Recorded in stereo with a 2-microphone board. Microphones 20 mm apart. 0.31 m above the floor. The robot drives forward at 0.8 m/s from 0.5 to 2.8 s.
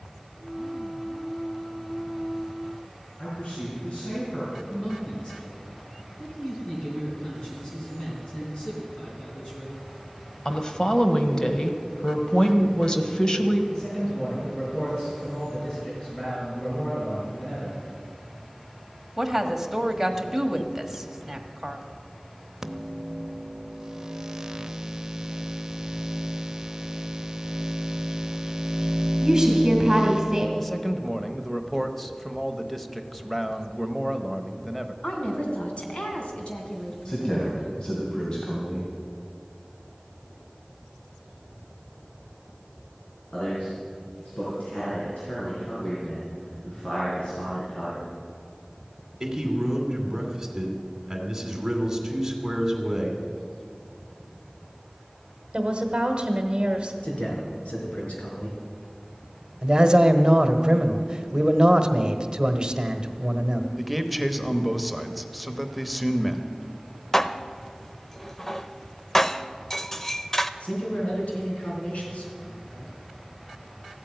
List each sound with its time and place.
3.2 s a man speaking: 65° left (ahead or behind), 5.5 m
4.7 s a man speaking: 50° left (ahead or behind), 3.5 m
10.4 s a woman speaking: 35° left (ahead or behind), 1.3 m
13.7 s a man speaking: 30° left (ahead or behind), 6 m
19.2 s a woman speaking: 5° right (ahead or behind), 1.5 m
22.6 s a microwave: 20° right (ahead or behind), 0.6 m
29.2 s a woman speaking: 20° right (ahead or behind), 3 m
30.6 s a man speaking: 10° left (ahead or behind), 1.1 m
35.0 s a woman speaking: 65° left (ahead or behind), 3 m
37.0 s a man speaking: 40° left (ahead or behind), 2.5 m
43.3 s a man speaking: 70° left (ahead or behind), 4 m
49.2 s a man speaking: 10° right (ahead or behind), 2.5 m
55.5 s a woman speaking: 35° right (ahead or behind), 1.3 m
57.0 s a man speaking: 70° left (ahead or behind), 4.5 m
59.6 s a man speaking: 35° right (ahead or behind), 1.1 m
63.8 s a man speaking: centre (ahead or behind), 0.9 m
67.1 s dishes clattering: 20° left (ahead or behind), 0.5 m
70.6 s a man speaking: 70° left (ahead or behind), 3.5 m